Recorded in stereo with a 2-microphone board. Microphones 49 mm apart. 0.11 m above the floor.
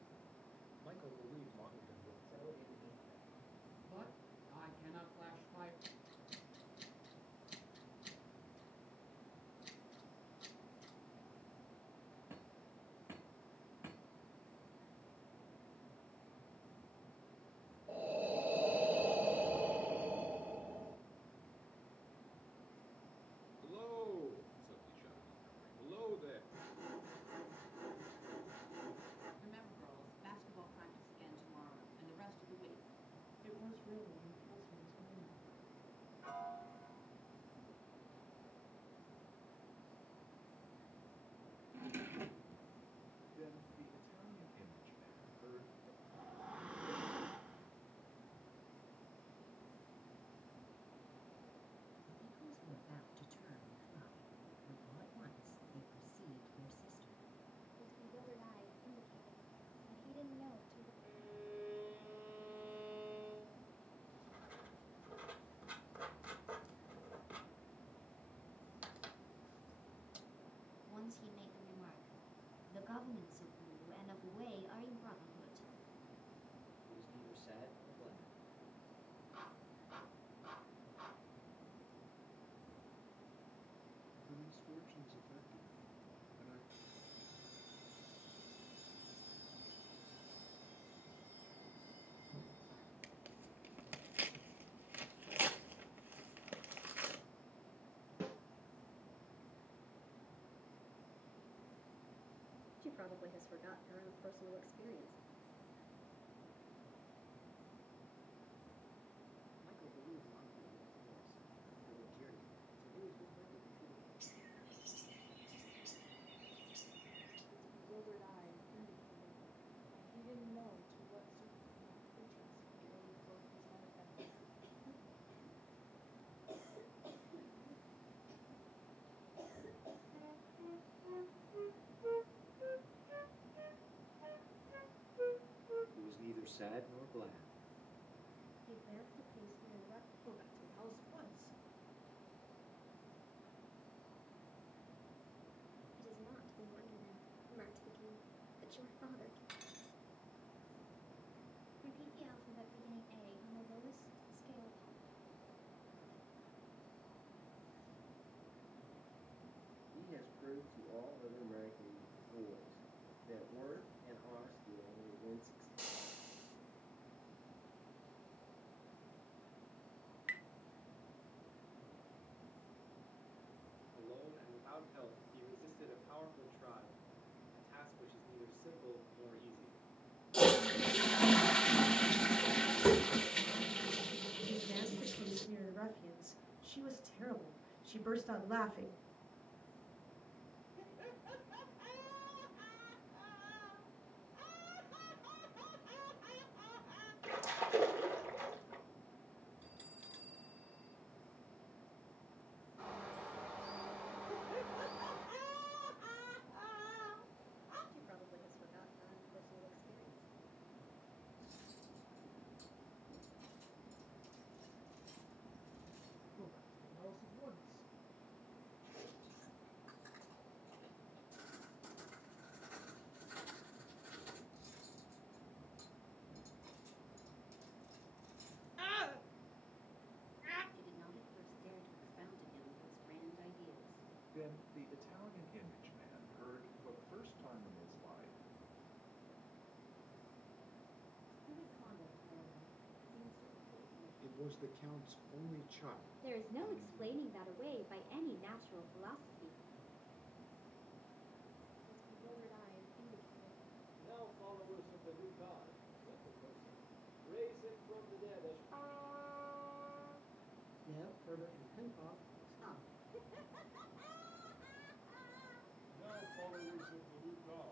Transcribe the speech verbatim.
Michael believes monitoring works. Is that what you mean? But I cannot flash pipe. Hello, suddenly shouted. Hello there. Remember, girls, basketball practice again tomorrow and the rest of the week. It was really Then the Italian image man heard the vehicles were about to turn left, when all at once they perceived their sister. His bewildered eyes indicated that he didn't know to look. Once he made the remark, the governments of Wu and of Wei are in brotherhood. He was neither sad nor glad. The misfortunes affected me, and I... She probably has forgotten her own personal experience. Michael believed monitoring really works. After the journey, so he was just ready to shoot again. His bewildered eyes indicated that he didn't know to what superhuman creatures he always broke his metaphysics. He was neither sad nor glad. He advanced a pace and interrupted. Go back to the house at once. It is not to be wondered at, remarked the king, that your father can... Repeat the alphabet beginning A on the lowest scale possible. He has proved to all other American boys that worth and honesty only win success. Alone and without help, he resisted a powerful tribe, a task which is neither simple nor easy. He advanced the pace near the ruffians. She was terrible. She burst out laughing. Probably has forgotten her own personal experience. Go back to the house at once. She did not at first dare to expound to him those grand ideas. Then the Italian image man heard for the first time in his life. His prudent conduct, however, seems to acquit him. It was the Count's only child. There is no explaining that away by any natural philosophy. His bewildered eyes indicated. Now, followers of the new god, said the person, raise him from the dead as... Lev, Herbert, and Pencroff, stop. Now, followers of the new god.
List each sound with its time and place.
0.8 s a man speaking: 25° right (ahead or behind), 1.8 m
2.2 s a man speaking: 60° right (ahead or behind), 5.5 m
3.9 s a woman speaking: 30° right (ahead or behind), 1.8 m
5.8 s scissors: 25° right (ahead or behind), 2.5 m
12.3 s hammering: 75° right (ahead or behind), 5.5 m
17.9 s breathing: 40° right (ahead or behind), 0.8 m
23.6 s a man speaking: 30° right (ahead or behind), 1.9 m
26.5 s sawing: 65° right (ahead or behind), 6 m
29.4 s a woman speaking: 20° right (ahead or behind), 3 m
33.4 s a woman speaking: 25° right (ahead or behind), 2.5 m
36.2 s a piano: 80° right, 6 m
41.7 s a drawer: 55° right (ahead or behind), 0.5 m
43.3 s a man speaking: 50° right (ahead or behind), 3.5 m
46.0 s a whoosh: 25° right (ahead or behind), 0.6 m
52.1 s a woman speaking: 20° left (ahead or behind), 1.1 m
57.8 s a woman speaking: 25° right (ahead or behind), 2.5 m
61.0 s a violin: 35° right (ahead or behind), 1.1 m
64.0 s writing: 30° right (ahead or behind), 1.0 m
70.9 s a woman speaking: 20° right (ahead or behind), 2.5 m
76.9 s a man speaking: 30° right (ahead or behind), 2.5 m
79.3 s a clap: 30° right (ahead or behind), 3.5 m
84.3 s a man speaking: 50° right (ahead or behind), 2 m
86.7 s a bell: 60° right (ahead or behind), 2.0 m
93.0 s tearing paper: 45° right (ahead or behind), 0.7 m
98.2 s a snare drum: 75° right (ahead or behind), 2.5 m
102.8 s a woman speaking: 40° right (ahead or behind), 1.3 m
109.6 s a man speaking: 30° right (ahead or behind), 2 m
114.2 s a bird: 75° right (ahead or behind), 5 m
117.5 s a woman speaking: 45° right (ahead or behind), 3.5 m
124.2 s a cough: 70° right (ahead or behind), 5.5 m
130.2 s a flute: 65° right (ahead or behind), 0.6 m
136.0 s a man speaking: 55° right (ahead or behind), 1.8 m
138.7 s a woman speaking: 35° right (ahead or behind), 1.5 m
140.2 s a man speaking: 45° right (ahead or behind), 3 m
146.0 s a woman speaking: 20° right (ahead or behind), 1.6 m
149.5 s cutlery clinking: 15° right (ahead or behind), 1.0 m
151.8 s a woman speaking: 20° right (ahead or behind), 2.5 m
155.0 s keys jangling: 75° right (ahead or behind), 4 m
159.9 s a man speaking: 55° right (ahead or behind), 3 m
165.8 s frying: 40° right (ahead or behind), 4 m
170.3 s tapping: 40° right (ahead or behind), 0.6 m
173.9 s a man speaking: 50° right (ahead or behind), 3 m
180.3 s a toilet flushing: 10° left (ahead or behind), 0.6 m
184.5 s a woman speaking: 20° right (ahead or behind), 1.8 m
190.8 s laughter: 55° right (ahead or behind), 2.5 m
197.2 s a splash: 60° right (ahead or behind), 1.7 m
199.6 s a bell: 40° right (ahead or behind), 1.8 m
202.8 s a bird: 40° right (ahead or behind), 3 m
204.3 s laughter: 65° right (ahead or behind), 6 m
207.9 s a woman speaking: 40° right (ahead or behind), 1.7 m
211.4 s cutlery clinking: 70° right (ahead or behind), 4 m
216.4 s a man speaking: 15° right (ahead or behind), 3 m
218.8 s chewing: 75° right (ahead or behind), 6 m
221.3 s writing: 45° right (ahead or behind), 3 m
224.5 s cutlery clinking: 75° right (ahead or behind), 3.5 m
228.8 s a scream: 15° right (ahead or behind), 1.1 m
230.7 s a woman speaking: 45° right (ahead or behind), 3 m
234.3 s a man speaking: 50° right (ahead or behind), 4 m
241.3 s a woman speaking: 45° right (ahead or behind), 2.5 m
244.2 s a man speaking: 30° right (ahead or behind), 1.6 m
246.2 s a woman speaking: 50° right (ahead or behind), 2.5 m
251.9 s a woman speaking: 45° right (ahead or behind), 1.9 m
254.0 s a man speaking: 60° right (ahead or behind), 5.5 m
258.7 s a trumpet: 45° right (ahead or behind), 2.5 m
260.9 s a man speaking: 35° right (ahead or behind), 2.5 m
263.1 s laughter: 55° right (ahead or behind), 6 m
265.9 s a man speaking: 30° right (ahead or behind), 4 m